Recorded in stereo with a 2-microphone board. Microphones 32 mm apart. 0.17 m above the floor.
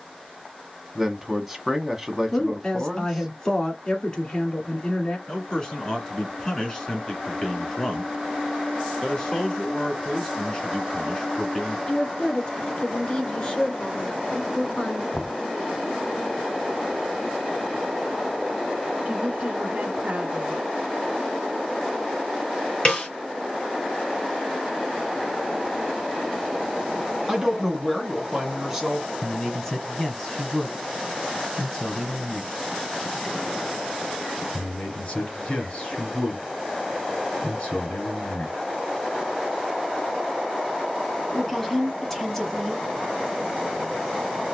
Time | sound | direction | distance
0.9 | a man speaking | 15° right (ahead or behind) | 1.0 m
2.3 | a woman speaking | 20° left (ahead or behind) | 2 m
5.3 | a man speaking | 20° left (ahead or behind) | 1.8 m
11.9 | a woman speaking | 25° left (ahead or behind) | 2.5 m
15.1 | knocking | 15° left (ahead or behind) | 0.7 m
19.1 | a woman speaking | 55° right (ahead or behind) | 1.6 m
22.9 | a snare drum | 30° left (ahead or behind) | 2 m
27.3 | a woman speaking | 15° right (ahead or behind) | 1.9 m
29.2 | a man speaking | 5° left (ahead or behind) | 1.2 m
34.5 | a man speaking | 35° left (ahead or behind) | 3 m
41.3 | a woman speaking | 10° left (ahead or behind) | 1.0 m